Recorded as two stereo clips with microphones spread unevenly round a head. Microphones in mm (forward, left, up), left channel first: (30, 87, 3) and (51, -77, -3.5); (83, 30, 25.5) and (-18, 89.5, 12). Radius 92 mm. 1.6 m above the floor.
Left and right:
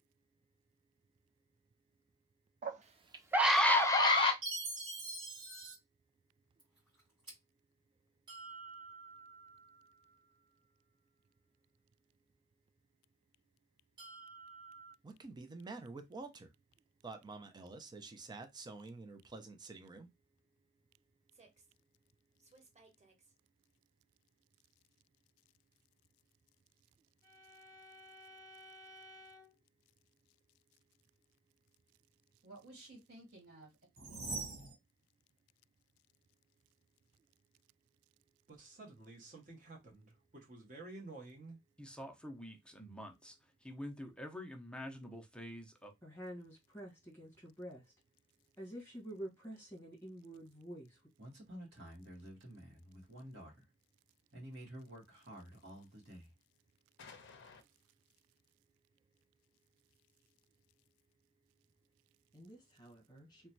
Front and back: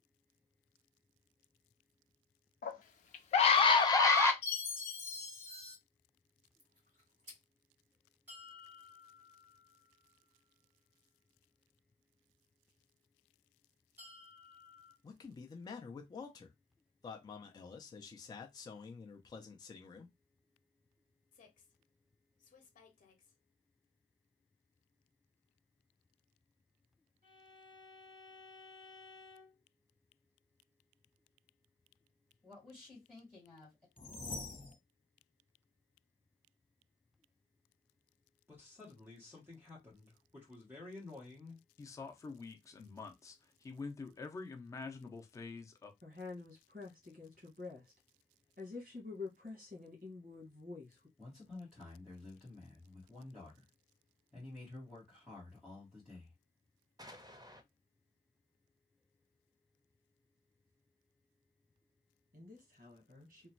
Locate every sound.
2.6 s a scream: 40° right, 0.8 m; by 4.3 s 40° left, 0.9 m
4.4 s a chime: 90° right, 1.1 m
6.6 s chewing: 170° right, 2 m
8.3 s a bell: 130° right, 1.0 m
15.0 s a man speaking: 30° right, 0.5 m
21.3 s a woman speaking: 30° right, 1.1 m
27.2 s a violin: 160° right, 1.8 m
32.4 s a woman speaking: 125° right, 1.9 m
34.0 s a whoosh: 100° right, 1.3 m
38.5 s a man speaking: 135° right, 0.9 m
41.8 s a man speaking: 15° left, 0.6 m
46.0 s a woman speaking: 175° left, 1.2 m
51.2 s a man speaking: 125° right, 1.2 m
57.0 s an explosion: 85° left, 0.6 m
62.3 s a woman speaking: 165° left, 1.0 m